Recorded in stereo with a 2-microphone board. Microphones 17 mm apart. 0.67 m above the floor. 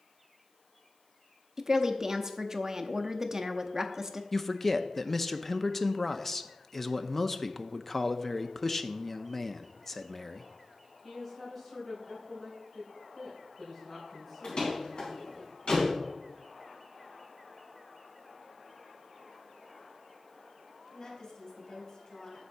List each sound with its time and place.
1.6 s a woman speaking: 30° right (ahead or behind), 0.6 m
4.3 s a man speaking: 15° left (ahead or behind), 0.5 m
11.0 s a woman speaking: 5° left (ahead or behind), 3.5 m
14.4 s a door slam: 70° left (ahead or behind), 4 m
20.9 s a woman speaking: 60° left (ahead or behind), 4 m